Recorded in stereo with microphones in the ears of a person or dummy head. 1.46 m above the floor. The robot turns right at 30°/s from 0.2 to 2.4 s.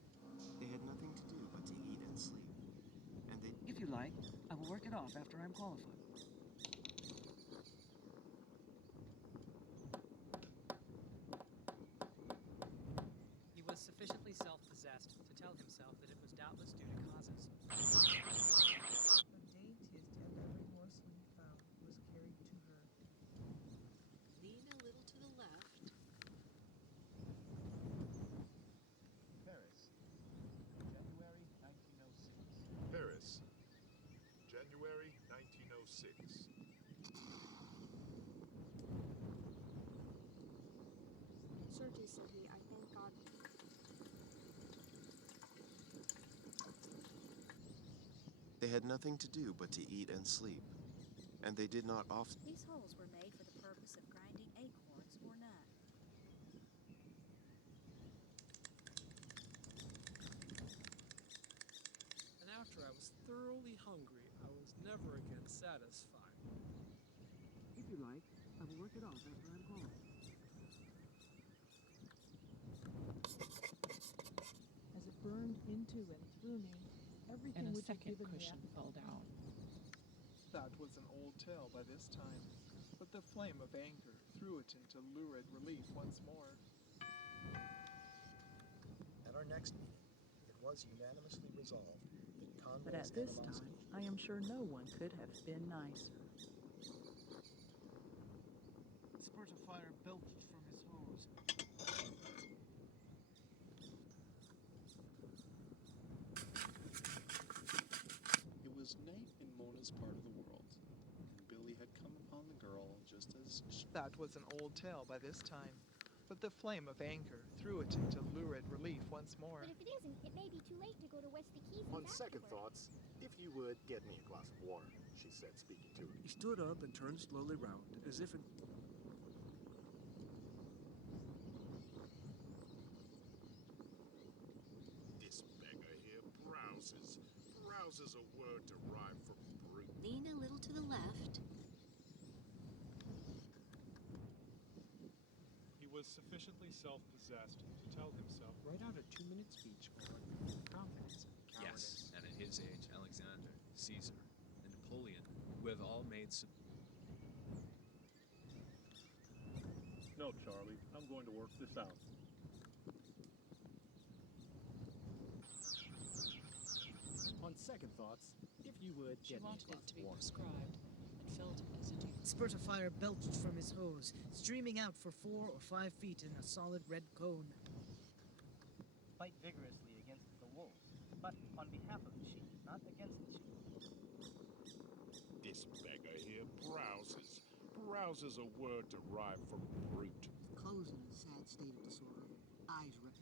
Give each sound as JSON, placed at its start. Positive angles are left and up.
{"t": 0.6, "sound": "a man speaking", "azimuth_deg": -140}
{"t": 3.7, "sound": "a man speaking", "side_deg": 10}
{"t": 6.6, "sound": "a dropped coin", "side_deg": 5}
{"t": 9.9, "sound": "tapping", "side_deg": -10}
{"t": 13.6, "sound": "a man speaking", "side_deg": -60}
{"t": 17.7, "sound": "an alarm", "side_deg": -10}
{"t": 19.3, "sound": "a woman speaking", "side_deg": 60}
{"t": 24.4, "sound": "a woman speaking", "side_deg": -70}
{"t": 29.4, "sound": "a man speaking", "side_deg": -25}
{"t": 32.9, "sound": "a man speaking", "side_deg": -90}
{"t": 37.0, "sound": "an explosion", "side_deg": -20}
{"t": 41.7, "sound": "a woman speaking", "side_deg": -85}
{"t": 43.3, "sound": "a running tap", "side_deg": 70}
{"t": 48.6, "sound": "a man speaking", "side_deg": -75}
{"t": 52.5, "sound": "a woman speaking", "side_deg": 60}
{"t": 58.4, "sound": "a finger snap", "side_deg": -70}
{"t": 62.4, "sound": "a man speaking", "side_deg": -70}
{"t": 67.8, "sound": "a man speaking", "side_deg": 10}
{"t": 73.2, "sound": "writing", "side_deg": -40}
{"t": 74.9, "sound": "a woman speaking", "side_deg": 35}
{"t": 77.5, "sound": "a woman speaking", "side_deg": -50}
{"t": 80.5, "sound": "a woman speaking", "side_deg": 35}
{"t": 87.0, "sound": "a doorbell", "side_deg": 45}
{"t": 89.2, "sound": "a man speaking", "side_deg": -75}
{"t": 92.8, "sound": "a woman speaking", "side_deg": -10}
{"t": 99.2, "sound": "a man speaking", "side_deg": -10}
{"t": 101.4, "sound": "dishes clattering", "side_deg": 40}
{"t": 106.4, "sound": "scissors", "side_deg": -50}
{"t": 108.6, "sound": "a man speaking", "side_deg": 30}
{"t": 113.9, "sound": "a woman speaking", "side_deg": -5}
{"t": 119.6, "sound": "a woman speaking", "side_deg": -35}
{"t": 121.9, "sound": "a man speaking", "side_deg": -20}
{"t": 126.2, "sound": "a man speaking", "side_deg": -80}
{"t": 135.2, "sound": "a man speaking", "side_deg": -80}
{"t": 140.0, "sound": "a woman speaking", "side_deg": -85}
{"t": 145.8, "sound": "a man speaking", "side_deg": -40}
{"t": 148.6, "sound": "a man speaking", "side_deg": 85}
{"t": 151.6, "sound": "a man speaking", "side_deg": 55}
{"t": 160.2, "sound": "a man speaking", "side_deg": -15}
{"t": 165.4, "sound": "an alarm", "side_deg": -10}
{"t": 167.4, "sound": "a man speaking", "side_deg": 45}
{"t": 169.2, "sound": "a woman speaking", "side_deg": -45}
{"t": 172.2, "sound": "a man speaking", "side_deg": -60}
{"t": 179.2, "sound": "a man speaking", "side_deg": -10}
{"t": 185.4, "sound": "a man speaking", "side_deg": -30}
{"t": 190.4, "sound": "a man speaking", "side_deg": -85}